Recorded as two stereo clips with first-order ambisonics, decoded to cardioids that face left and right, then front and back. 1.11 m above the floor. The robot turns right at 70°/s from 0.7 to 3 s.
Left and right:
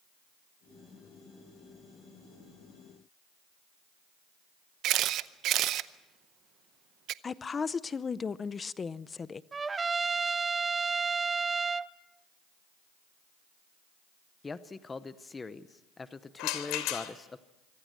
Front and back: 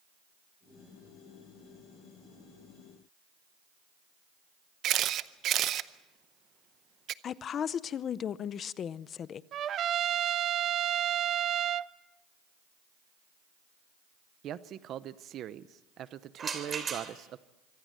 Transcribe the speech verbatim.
I positively don't understand, said Amy. Yahtzee called its series after the tutelary goddess of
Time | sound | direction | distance
4.8 | a camera shutter | 130° right | 0.7 m
7.2 | a woman speaking | 30° left | 0.6 m
9.5 | a trumpet | 155° right | 0.6 m
14.4 | a man speaking | 160° left | 0.7 m
16.4 | a rattle | 110° left | 3 m